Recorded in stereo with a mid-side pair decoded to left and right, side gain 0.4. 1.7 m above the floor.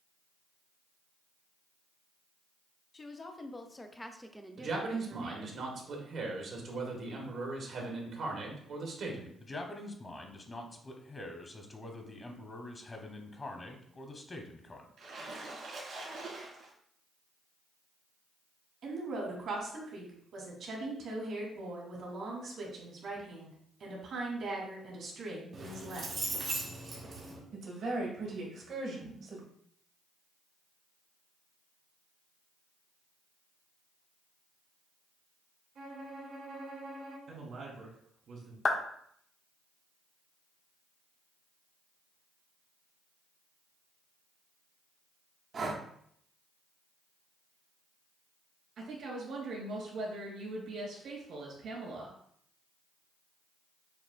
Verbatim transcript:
She was often both sarcastic and The indifferent in Japanese her mind does manner. not split hairs as to whether the emperor is heaven incarnate or the state. The Japanese mind does not split hairs as to whether the emperor is heaven incarnate or the state incarnate. In the road across the creek was a chubby, tow-haired boy with a long switch in his right hand and a pine dagger and a string in his left. It's a very pretty excursion, said Emma Ladbrokes was the I think I was wondering most whether you would be as faithful as Pamela.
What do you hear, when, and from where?
2.9 s a woman speaking: 45° left, 1.0 m; by 5.6 s 60° right, 0.9 m
4.6 s a man speaking: 65° right, 1.4 m
9.4 s a man speaking: 30° left, 0.9 m
15.0 s a splash: 70° right, 2.5 m
18.8 s a woman speaking: 70° right, 2 m
25.5 s keys jangling: 65° right, 1.8 m
27.5 s a woman speaking: 70° right, 1.8 m
35.8 s a violin: 70° right, 2.5 m
37.3 s a man speaking: 70° right, 2 m
38.6 s a clap: 50° left, 0.7 m
45.5 s breathing: 50° right, 0.7 m
48.8 s a woman speaking: 70° right, 2.5 m